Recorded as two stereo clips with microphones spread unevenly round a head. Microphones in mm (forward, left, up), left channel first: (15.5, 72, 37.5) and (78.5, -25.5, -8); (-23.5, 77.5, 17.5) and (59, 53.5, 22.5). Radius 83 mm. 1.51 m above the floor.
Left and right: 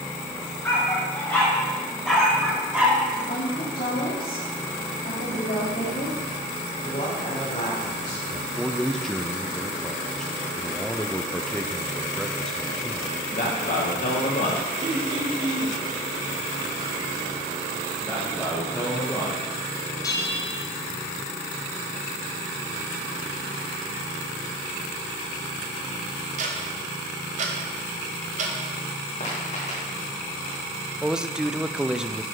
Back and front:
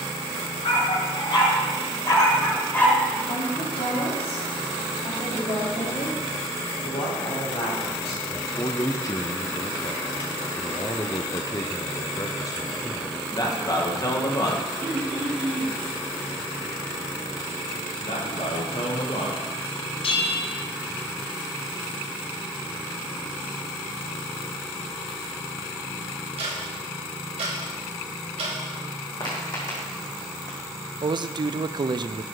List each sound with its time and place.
0.7 s a dog barking: 170° left, 1.9 m; by 3.0 s 130° left, 1.2 m
3.3 s a woman speaking: 150° left, 3.5 m
6.8 s a man speaking: 165° left, 4.5 m
8.3 s a man speaking: 140° right, 0.5 m
13.3 s a man speaking: 115° left, 2 m
14.8 s throat clearing: 50° right, 1.6 m
18.0 s a man speaking: 155° right, 1.2 m
20.0 s a bell: 170° left, 0.5 m
26.4 s ticking: 55° right, 1.4 m
29.2 s footsteps: 135° left, 4 m; by 30.6 s 115° left, 5 m
31.0 s a man speaking: 25° left, 0.5 m